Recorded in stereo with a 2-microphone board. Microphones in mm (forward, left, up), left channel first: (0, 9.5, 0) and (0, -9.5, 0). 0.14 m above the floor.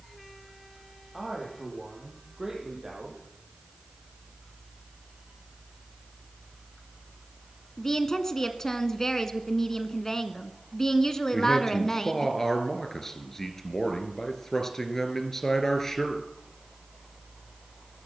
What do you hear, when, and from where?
1.1 s a man speaking: 5° right (ahead or behind), 6 m; by 3.2 s 30° right (ahead or behind), 5.5 m
7.8 s a woman speaking: 25° left (ahead or behind), 1.2 m
11.3 s a man speaking: 20° left (ahead or behind), 2.5 m